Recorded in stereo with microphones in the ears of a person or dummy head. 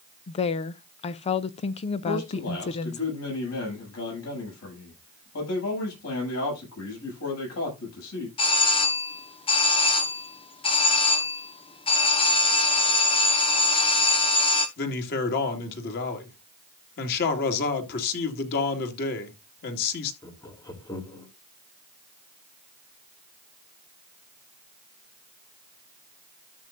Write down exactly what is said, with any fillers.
There, I fell to thinking about First the last, incidents. A good many men have gone gunning for me, but they've always planned the obsequies before they caught the deceit. Then he fared on into the valley, and Shahrazad perceived the dawn of day, and ceased.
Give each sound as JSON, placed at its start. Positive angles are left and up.
{"t": 0.3, "sound": "a woman speaking", "side_deg": 40, "distance_m": 0.6}
{"t": 2.0, "sound": "a man speaking", "side_deg": 80, "distance_m": 8.0}
{"t": 8.4, "sound": "a doorbell", "side_deg": 30, "distance_m": 1.0}
{"t": 14.8, "sound": "a man speaking", "side_deg": 50, "distance_m": 2.0}
{"t": 20.2, "sound": "laughter", "side_deg": 25, "distance_m": 2.0}